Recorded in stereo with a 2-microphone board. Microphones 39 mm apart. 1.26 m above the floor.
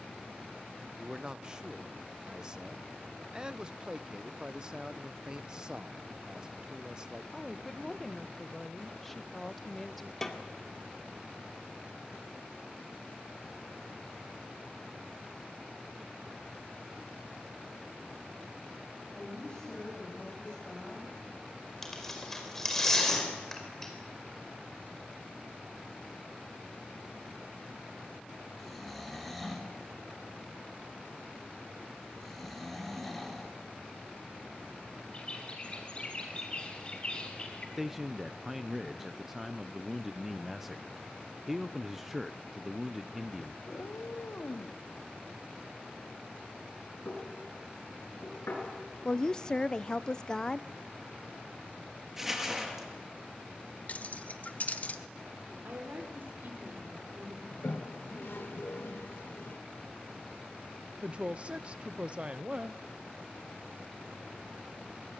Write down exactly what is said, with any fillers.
"You are not sure?" I said, and was placated by the sound of a faint sigh that passed between us like "Oh, good morning, Uncle William," she called in answer. "Are you sure the wolf is gone?" Stationed at Pine Ridge at the time of the Wounded Knee Massacre, he opened his church to the wounded Indian. Will you serve a helpless God? I would like to speak with you, please. Control six, Troop Zion one.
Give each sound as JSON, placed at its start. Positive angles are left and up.
{"t": 1.0, "sound": "a man speaking", "side_deg": -20, "distance_m": 0.6}
{"t": 7.3, "sound": "a woman speaking", "side_deg": 5, "distance_m": 1.2}
{"t": 10.2, "sound": "a snare drum", "side_deg": 10, "distance_m": 2.0}
{"t": 19.1, "sound": "a woman speaking", "side_deg": 20, "distance_m": 8.0}
{"t": 21.8, "sound": "tearing paper", "side_deg": 10, "distance_m": 4.5}
{"t": 28.6, "sound": "snoring", "side_deg": 0, "distance_m": 3.5}
{"t": 35.1, "sound": "a bird", "side_deg": 30, "distance_m": 4.5}
{"t": 37.8, "sound": "a man speaking", "side_deg": -5, "distance_m": 0.6}
{"t": 43.7, "sound": "a cat meowing", "side_deg": 60, "distance_m": 0.9}
{"t": 47.0, "sound": "knocking", "side_deg": 80, "distance_m": 10.0}
{"t": 49.0, "sound": "a woman speaking", "side_deg": 20, "distance_m": 0.5}
{"t": 52.2, "sound": "crumpling", "side_deg": -10, "distance_m": 5.0}
{"t": 53.9, "sound": "keys jangling", "side_deg": 40, "distance_m": 1.2}
{"t": 55.6, "sound": "a woman speaking", "side_deg": -60, "distance_m": 4.0}
{"t": 57.5, "sound": "a toilet flushing", "side_deg": 75, "distance_m": 1.9}
{"t": 61.0, "sound": "a woman speaking", "side_deg": -30, "distance_m": 0.5}